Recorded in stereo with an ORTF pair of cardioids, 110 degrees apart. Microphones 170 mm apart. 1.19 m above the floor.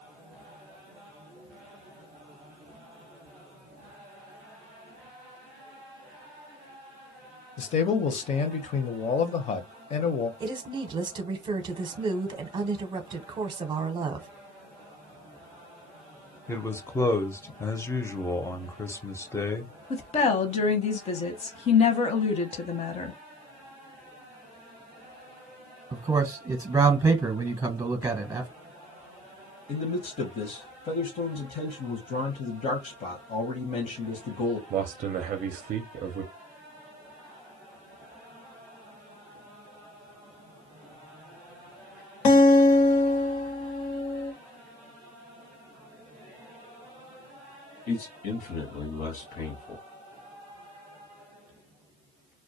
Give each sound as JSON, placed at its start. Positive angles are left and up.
{"t": 7.6, "sound": "a man speaking", "azimuth_deg": 45, "distance_m": 0.7}
{"t": 10.4, "sound": "a woman speaking", "azimuth_deg": -30, "distance_m": 0.7}
{"t": 16.5, "sound": "a man speaking", "azimuth_deg": 15, "distance_m": 0.6}
{"t": 19.9, "sound": "a woman speaking", "azimuth_deg": 45, "distance_m": 0.8}
{"t": 25.9, "sound": "a man speaking", "azimuth_deg": -20, "distance_m": 0.8}
{"t": 29.7, "sound": "a man speaking", "azimuth_deg": 50, "distance_m": 0.7}
{"t": 34.7, "sound": "a man speaking", "azimuth_deg": -50, "distance_m": 0.5}
{"t": 42.2, "sound": "a guitar", "azimuth_deg": 55, "distance_m": 0.7}
{"t": 47.9, "sound": "a man speaking", "azimuth_deg": 60, "distance_m": 0.9}